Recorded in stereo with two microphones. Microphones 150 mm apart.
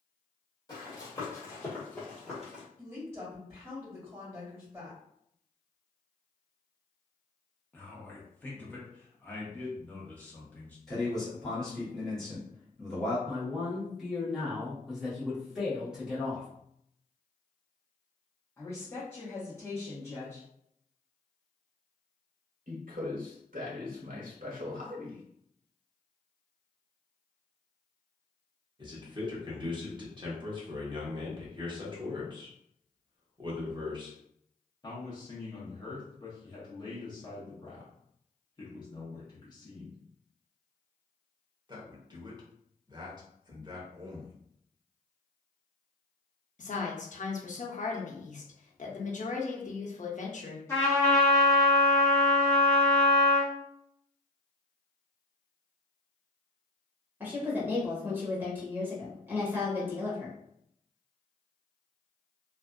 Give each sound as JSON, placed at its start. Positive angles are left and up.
{"t": 0.7, "sound": "running footsteps", "side_deg": 30, "distance_m": 1.8}
{"t": 2.8, "sound": "a woman speaking", "side_deg": -15, "distance_m": 1.6}
{"t": 7.7, "sound": "a man speaking", "side_deg": 10, "distance_m": 0.9}
{"t": 10.9, "sound": "a man speaking", "side_deg": 5, "distance_m": 0.9}
{"t": 13.3, "sound": "a man speaking", "side_deg": -5, "distance_m": 1.1}
{"t": 18.6, "sound": "a woman speaking", "side_deg": 15, "distance_m": 1.0}
{"t": 22.7, "sound": "a man speaking", "side_deg": -70, "distance_m": 1.1}
{"t": 28.8, "sound": "a man speaking", "side_deg": -30, "distance_m": 1.0}
{"t": 34.8, "sound": "a man speaking", "side_deg": 30, "distance_m": 0.9}
{"t": 41.7, "sound": "a man speaking", "side_deg": -30, "distance_m": 0.8}
{"t": 46.6, "sound": "a woman speaking", "side_deg": 55, "distance_m": 0.6}
{"t": 50.7, "sound": "a trumpet", "side_deg": 20, "distance_m": 1.1}
{"t": 57.2, "sound": "a woman speaking", "side_deg": -15, "distance_m": 1.1}